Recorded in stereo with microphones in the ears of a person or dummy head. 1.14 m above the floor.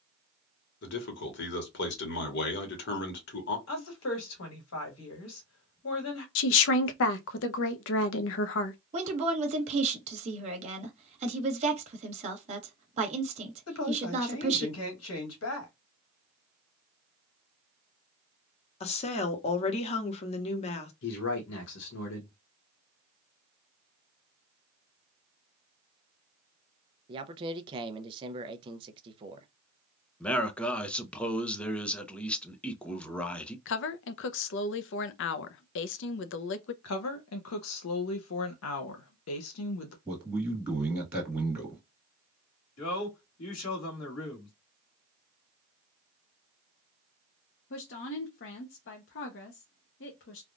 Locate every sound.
0.8 s a man speaking: 55° left (ahead or behind), 1.3 m
3.7 s a woman speaking: 80° left, 1.8 m
6.3 s a woman speaking: 70° left (ahead or behind), 0.7 m
8.9 s a woman speaking: 40° right (ahead or behind), 1.4 m
13.7 s a woman speaking: 85° left, 1.9 m
18.8 s a woman speaking: 30° left (ahead or behind), 0.9 m
21.0 s a man speaking: 65° left (ahead or behind), 1.1 m
27.1 s a man speaking: 30° right (ahead or behind), 0.6 m
30.2 s a man speaking: 5° left (ahead or behind), 0.6 m
33.6 s a woman speaking: 60° left (ahead or behind), 0.6 m
36.8 s a woman speaking: 85° left, 0.6 m
40.0 s a man speaking: 15° right (ahead or behind), 1.7 m
42.8 s a man speaking: 75° left (ahead or behind), 1.8 m
47.7 s a woman speaking: 60° left (ahead or behind), 0.7 m